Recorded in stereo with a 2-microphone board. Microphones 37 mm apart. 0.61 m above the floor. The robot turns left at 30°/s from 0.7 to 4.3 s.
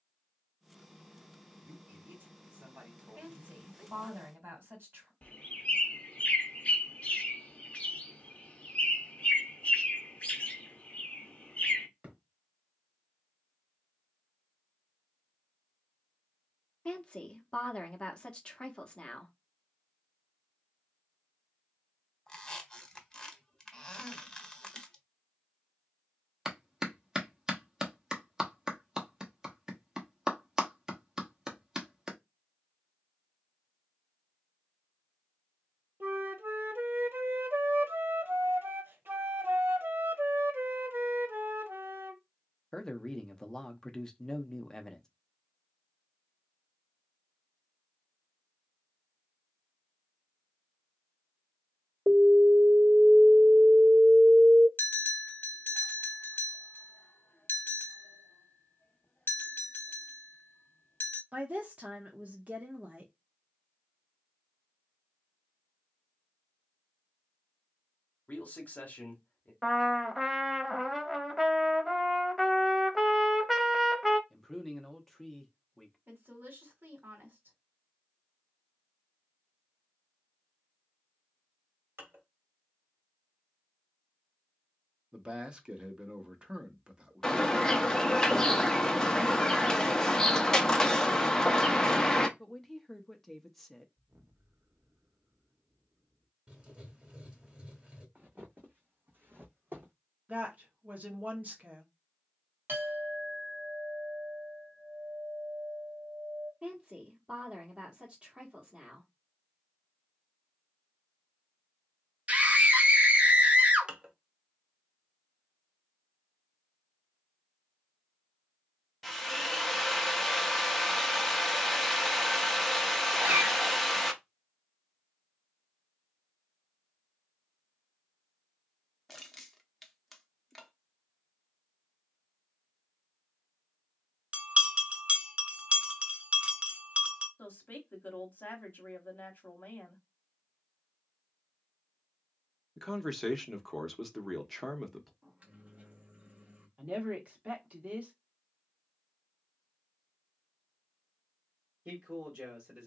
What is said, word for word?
Fancy bothering about such tr- Fancy bothering about such trifles now. Further reading of the log produced no new evidence. By this time it was getting light. Real succession. And pruning an old tree. Wink. It's deliciously honest. The basket had been overturned, but that was... But when he heard what David said... That was in one scale. Fancy bothering about such trifles now. So spake the good old savagery of the natural man. The conversation, of course, was the real charm of the play. I never expected this. Keep cool, Joe, said his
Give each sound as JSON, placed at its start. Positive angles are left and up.
{"t": 1.6, "sound": "a man speaking", "azimuth_deg": -65, "distance_m": 1.9}
{"t": 3.1, "sound": "a woman speaking", "azimuth_deg": -55, "distance_m": 2.0}
{"t": 5.2, "sound": "a bird", "side_deg": 35, "distance_m": 0.8}
{"t": 12.0, "sound": "a thud", "side_deg": -40, "distance_m": 1.7}
{"t": 16.9, "sound": "a woman speaking", "side_deg": 25, "distance_m": 0.8}
{"t": 22.3, "sound": "a squeak", "side_deg": 20, "distance_m": 0.7}
{"t": 26.4, "sound": "a clap", "side_deg": -15, "distance_m": 0.9}
{"t": 36.0, "sound": "a flute", "side_deg": -65, "distance_m": 0.6}
{"t": 42.7, "sound": "a man speaking", "side_deg": 15, "distance_m": 0.5}
{"t": 52.1, "sound": "an alarm", "side_deg": -55, "distance_m": 1.8}
{"t": 54.8, "sound": "a bell", "side_deg": 60, "distance_m": 0.8}
{"t": 61.3, "sound": "a woman speaking", "side_deg": -45, "distance_m": 0.7}
{"t": 68.3, "sound": "a man speaking", "side_deg": 45, "distance_m": 1.2}
{"t": 69.6, "sound": "a trumpet", "side_deg": -5, "distance_m": 0.5}
{"t": 74.3, "sound": "a man speaking", "side_deg": 10, "distance_m": 0.6}
{"t": 76.1, "sound": "a woman speaking", "side_deg": -60, "distance_m": 1.9}
{"t": 82.0, "sound": "dishes clattering", "side_deg": -80, "distance_m": 1.7}
{"t": 85.1, "sound": "a man speaking", "side_deg": -25, "distance_m": 0.7}
{"t": 87.2, "sound": "a bird", "side_deg": 15, "distance_m": 0.5}
{"t": 92.4, "sound": "a woman speaking", "side_deg": 5, "distance_m": 0.6}
{"t": 94.0, "sound": "an explosion", "side_deg": -65, "distance_m": 1.0}
{"t": 96.5, "sound": "writing", "side_deg": -30, "distance_m": 1.5}
{"t": 98.2, "sound": "footsteps", "side_deg": -45, "distance_m": 1.8}
{"t": 100.3, "sound": "a woman speaking", "side_deg": -40, "distance_m": 1.1}
{"t": 102.7, "sound": "a clink", "side_deg": -70, "distance_m": 1.7}
{"t": 106.6, "sound": "a woman speaking", "side_deg": -20, "distance_m": 1.1}
{"t": 112.3, "sound": "a scream", "side_deg": -35, "distance_m": 0.8}
{"t": 113.9, "sound": "dishes clattering", "side_deg": -25, "distance_m": 1.0}
{"t": 119.0, "sound": "a drill", "side_deg": 0, "distance_m": 0.6}
{"t": 123.1, "sound": "a zipper", "side_deg": -60, "distance_m": 1.0}
{"t": 129.1, "sound": "crushing", "side_deg": 5, "distance_m": 0.7}
{"t": 134.3, "sound": "a bell", "side_deg": -35, "distance_m": 0.5}
{"t": 137.4, "sound": "a woman speaking", "side_deg": 50, "distance_m": 1.0}
{"t": 142.8, "sound": "a man speaking", "side_deg": 5, "distance_m": 0.7}
{"t": 145.2, "sound": "a microwave", "side_deg": -30, "distance_m": 0.8}
{"t": 146.8, "sound": "a woman speaking", "side_deg": -40, "distance_m": 1.2}
{"t": 151.8, "sound": "a man speaking", "side_deg": -35, "distance_m": 1.4}